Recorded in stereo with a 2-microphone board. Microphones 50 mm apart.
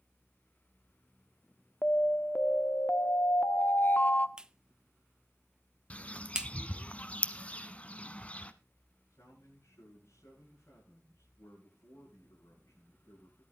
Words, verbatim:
Sounding showed seven fathoms, where before the eruption there were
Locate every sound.
1.8 s an alarm: 35° left (ahead or behind), 0.9 m
4.4 s a clap: 20° right (ahead or behind), 0.6 m
5.9 s a bird: 25° left (ahead or behind), 1.1 m
9.1 s a man speaking: 80° left, 7 m